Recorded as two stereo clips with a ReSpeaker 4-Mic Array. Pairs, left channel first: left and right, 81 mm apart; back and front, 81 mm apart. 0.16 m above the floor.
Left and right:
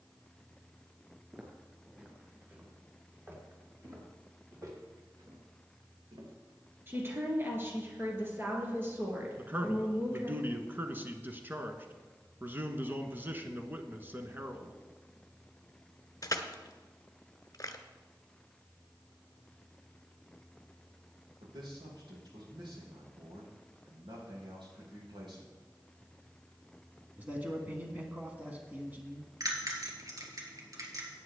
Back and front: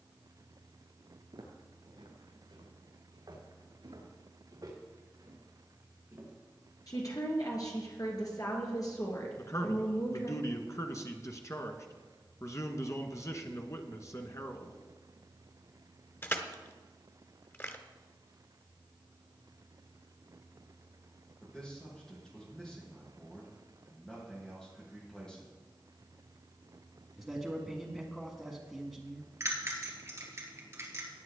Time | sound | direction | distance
1.3 | footsteps | 5° right | 4 m
6.9 | a woman speaking | 145° right | 3 m
9.4 | a man speaking | 145° right | 1.4 m
16.2 | crushing | 125° left | 1.0 m
21.4 | a man speaking | 95° right | 5.5 m
27.2 | a man speaking | 85° right | 1.6 m
29.4 | a bell | 50° right | 3 m